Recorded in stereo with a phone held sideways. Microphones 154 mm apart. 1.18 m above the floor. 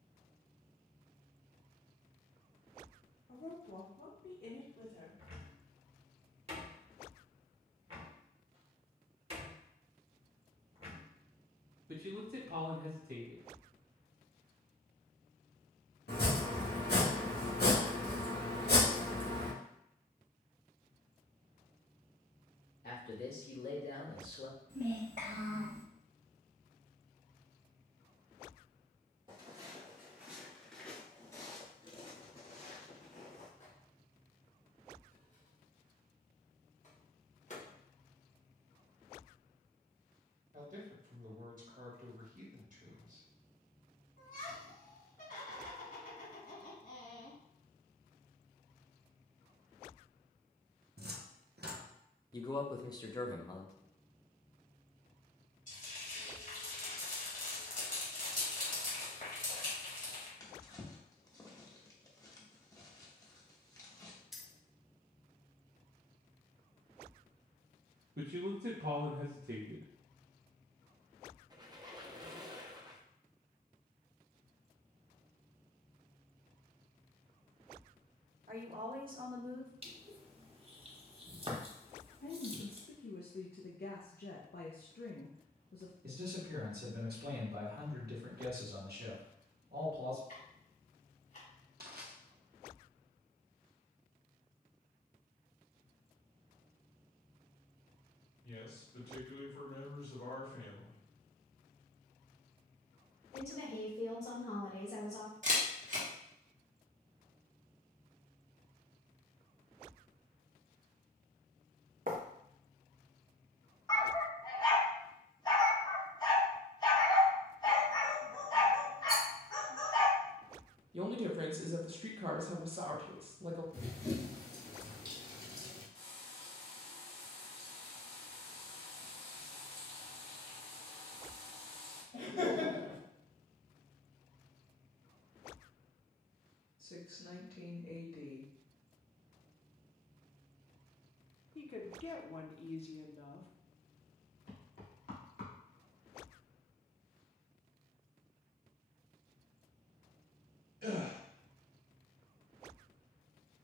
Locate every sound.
3.3 s a woman speaking: 65° left (ahead or behind), 1.6 m; by 5.1 s 70° left (ahead or behind), 2.5 m
5.2 s a cupboard door: 40° right (ahead or behind), 1.0 m
11.9 s a man speaking: 70° right (ahead or behind), 1.4 m
16.1 s chopping: 80° left, 1.5 m
22.8 s a man speaking: 75° left (ahead or behind), 2 m
24.7 s a child speaking: 50° right (ahead or behind), 0.8 m
29.3 s footsteps: 30° right (ahead or behind), 1.4 m; by 33.5 s 55° left (ahead or behind), 1.8 m
33.6 s a microwave: 45° left (ahead or behind), 1.0 m
40.5 s a man speaking: 50° right (ahead or behind), 1.4 m
44.2 s laughter: 60° left (ahead or behind), 1.7 m
51.0 s a cupboard door: 75° right (ahead or behind), 0.5 m
52.3 s a man speaking: 25° left (ahead or behind), 0.6 m
55.7 s frying: 55° left (ahead or behind), 1.5 m
60.4 s a drawer: 20° left (ahead or behind), 0.7 m
64.3 s keys jangling: centre (ahead or behind), 0.6 m
68.2 s a man speaking: 85° right, 0.6 m
71.5 s a squeak: 25° right (ahead or behind), 0.5 m
78.5 s a woman speaking: 60° right (ahead or behind), 1.2 m
79.8 s crushing: 35° right (ahead or behind), 0.8 m
82.2 s a woman speaking: 70° left (ahead or behind), 0.5 m
86.0 s a man speaking: 70° right (ahead or behind), 1.1 m
90.3 s ticking: 50° left (ahead or behind), 1.6 m
91.8 s crushing: 70° right (ahead or behind), 0.8 m
98.4 s a man speaking: 75° left (ahead or behind), 1.9 m
103.3 s a woman speaking: 80° left, 1.7 m
105.4 s a camera shutter: 50° right (ahead or behind), 1.1 m
112.1 s writing: 55° right (ahead or behind), 0.7 m
113.9 s a dog barking: 25° left (ahead or behind), 0.7 m
119.1 s a rattle: 70° left (ahead or behind), 1.7 m
120.9 s a woman speaking: 35° right (ahead or behind), 0.8 m
123.7 s running footsteps: 15° left (ahead or behind), 1.3 m; by 125.8 s 35° left (ahead or behind), 1.5 m
126.0 s frying: 35° left (ahead or behind), 1.2 m
132.1 s laughter: 70° left (ahead or behind), 2 m
136.8 s a woman speaking: 65° left (ahead or behind), 2 m
141.6 s a woman speaking: 40° left (ahead or behind), 0.7 m
144.5 s knocking: 80° left, 1.5 m
150.8 s a gasp: 70° right (ahead or behind), 1.3 m